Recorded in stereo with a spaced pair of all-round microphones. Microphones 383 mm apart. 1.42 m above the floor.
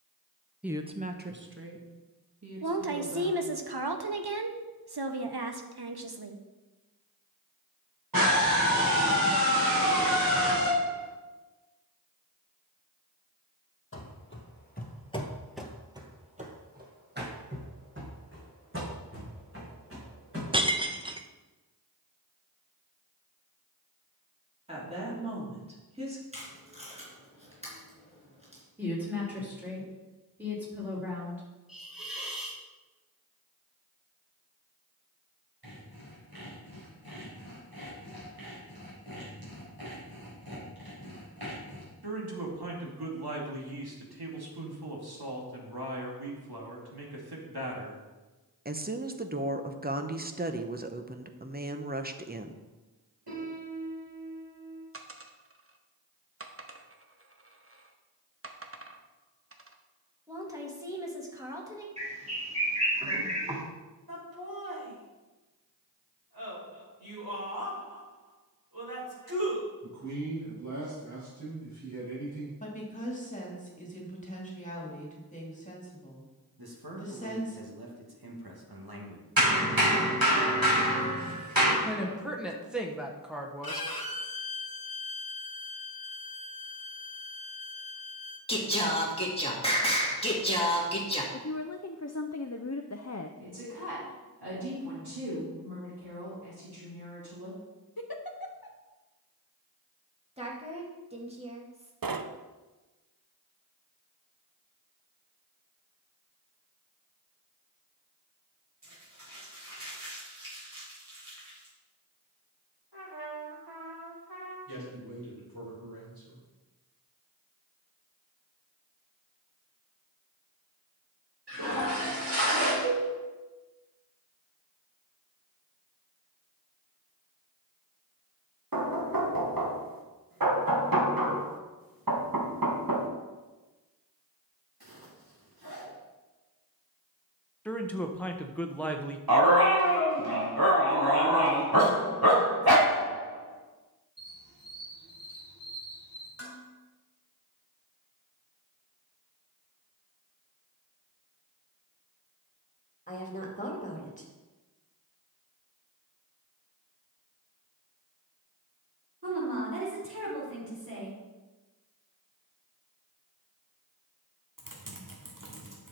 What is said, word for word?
Won't I see Missus Carlton again? Sylvia asked anxiously. At that moment, his... Be its mattress straight. Be its pillow round. Stir into a pint of good lively yeast a tablespoonful of salt and rye or wheat flour to make a thick batter. As soon as the door of Gandhi's study was opened, a man rushed in. Won't I see Missus Carlton again? A boy! Oh, you are? Well, that's good. The Queen at last asked him if he had anything... But because sense is in potentiality to things sensible, this firm the sense has left its impress on language. An impertinent thing that card was. Good job, good job. Good job, good job. If you were looking for something in the root of the head... It's a cut. A deep one, too, murmured Carol as he drew nearer to look. Darker, dingier... Yet he waited for her answer. Stir into a pint of good lively... I have not thought about it. Oh, Mama, that is a terrible thing to say.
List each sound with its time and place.
0.6 s a woman speaking: 5° right (ahead or behind), 0.6 m; by 3.6 s 45° right (ahead or behind), 2.5 m
2.6 s a woman speaking: 75° right (ahead or behind), 1.0 m
8.1 s a scream: 55° right (ahead or behind), 5.5 m
13.9 s running footsteps: 35° left (ahead or behind), 2 m; by 20.4 s 35° right (ahead or behind), 6.5 m
20.5 s breaking glass: 15° right (ahead or behind), 0.6 m
24.7 s a woman speaking: 15° right (ahead or behind), 3.5 m
26.3 s tape being pulled: 15° right (ahead or behind), 3.5 m
28.8 s a woman speaking: 5° right (ahead or behind), 3.5 m
31.7 s a hiss: centre (ahead or behind), 1.7 m
35.6 s sawing: 75° right (ahead or behind), 4.5 m
42.0 s a man speaking: 75° right (ahead or behind), 2.5 m
48.6 s a woman speaking: 25° right (ahead or behind), 0.7 m
53.3 s a piano: 75° right (ahead or behind), 5 m
54.9 s a dropped coin: 35° right (ahead or behind), 0.9 m
60.3 s a woman speaking: 10° right (ahead or behind), 1.9 m
62.0 s a bird: 15° right (ahead or behind), 2 m
64.1 s laughter: 70° right (ahead or behind), 5 m
69.8 s a man speaking: 50° right (ahead or behind), 5.5 m
72.6 s a woman speaking: 20° left (ahead or behind), 2.5 m
76.6 s a man speaking: 70° right (ahead or behind), 2 m
79.4 s hammering: 65° right (ahead or behind), 3 m
81.8 s a woman speaking: centre (ahead or behind), 1.3 m
83.6 s a violin: 65° left (ahead or behind), 0.8 m
88.5 s singing: 15° left (ahead or behind), 1.6 m
91.3 s a woman speaking: 45° left (ahead or behind), 0.5 m
93.4 s a woman speaking: 80° right, 4.5 m
98.0 s a giggle: 65° left (ahead or behind), 0.9 m
100.4 s a woman speaking: 15° right (ahead or behind), 2 m
102.0 s knocking: 65° right (ahead or behind), 0.6 m
108.8 s crumpling: 60° right (ahead or behind), 5.5 m
112.9 s a trumpet: 75° right (ahead or behind), 3 m
114.7 s a man speaking: 75° right (ahead or behind), 5 m
121.5 s a toilet flushing: 80° right, 5 m
122.8 s a cowbell: 65° right (ahead or behind), 1.6 m
128.7 s knocking: 60° right (ahead or behind), 1.2 m
134.8 s a zipper: 75° right (ahead or behind), 3.5 m
137.7 s a man speaking: 5° left (ahead or behind), 1.0 m
139.3 s a dog barking: 70° right (ahead or behind), 2.5 m
144.2 s a squeak: 55° right (ahead or behind), 4 m
146.4 s dishes clattering: 35° right (ahead or behind), 3 m
153.1 s a woman speaking: 20° left (ahead or behind), 2 m
159.2 s a woman speaking: 60° right (ahead or behind), 4 m
164.6 s typing on a keyboard: 55° right (ahead or behind), 1.7 m